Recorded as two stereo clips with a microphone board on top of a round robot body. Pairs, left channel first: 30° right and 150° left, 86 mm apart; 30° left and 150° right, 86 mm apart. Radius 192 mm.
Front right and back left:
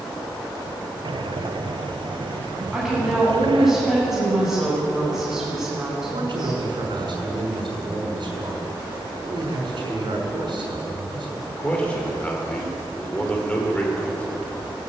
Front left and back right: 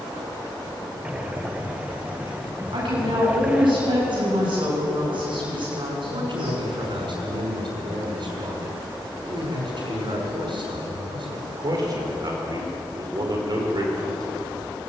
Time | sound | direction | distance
1.1 | breathing | 135° left | 1.6 m
2.7 | a woman speaking | 125° right | 8.5 m
6.1 | a man speaking | straight behind | 6 m
11.5 | a man speaking | 105° right | 4.5 m